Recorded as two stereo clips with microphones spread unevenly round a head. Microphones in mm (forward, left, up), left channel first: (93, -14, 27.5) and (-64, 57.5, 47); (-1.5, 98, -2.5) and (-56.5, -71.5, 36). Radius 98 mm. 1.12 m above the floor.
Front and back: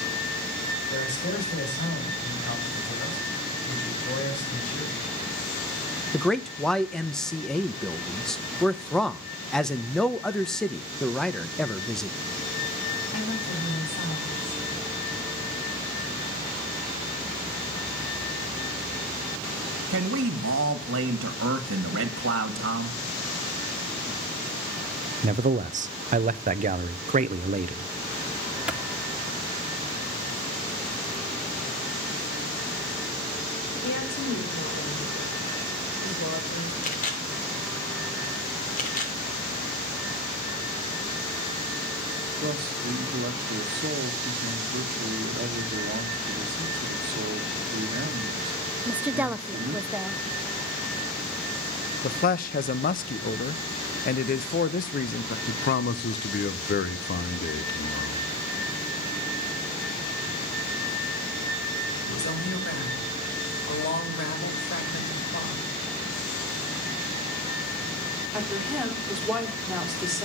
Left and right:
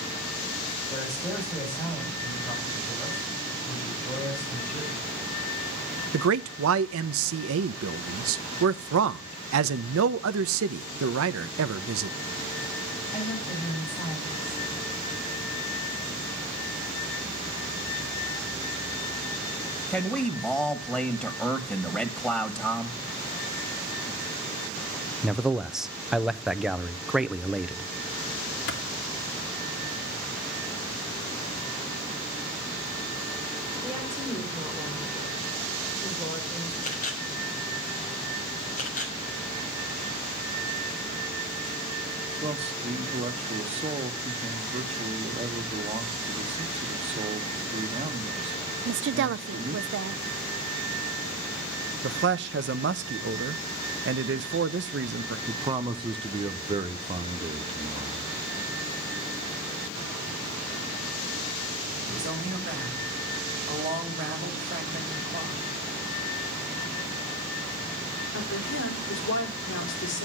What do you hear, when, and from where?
0.9 s a man speaking: 10° right, 8.5 m
6.1 s a man speaking: 110° right, 0.6 m
13.1 s a woman speaking: 10° right, 7 m
19.9 s a man speaking: 160° left, 1.5 m
25.2 s a man speaking: 150° left, 0.6 m
28.7 s a clap: 70° left, 2 m
33.8 s a woman speaking: 5° right, 5 m
36.8 s a camera shutter: 20° left, 3 m
42.4 s a man speaking: 165° right, 1.4 m
48.9 s a woman speaking: 120° right, 0.5 m
52.0 s a man speaking: 70° right, 0.6 m
55.5 s a man speaking: 40° right, 0.8 m
62.0 s a woman speaking: 50° right, 3.5 m
68.3 s a woman speaking: 65° left, 3.5 m